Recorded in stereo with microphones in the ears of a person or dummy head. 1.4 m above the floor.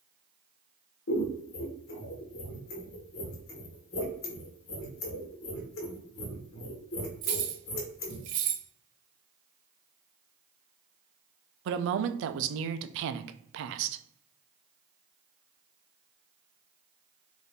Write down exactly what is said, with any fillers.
But a moment that was near to panic passed.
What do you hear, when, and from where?
1.1 s scissors: 70° left (ahead or behind), 1.2 m
7.2 s keys jangling: 35° right (ahead or behind), 0.6 m
11.7 s a man speaking: 70° right (ahead or behind), 0.5 m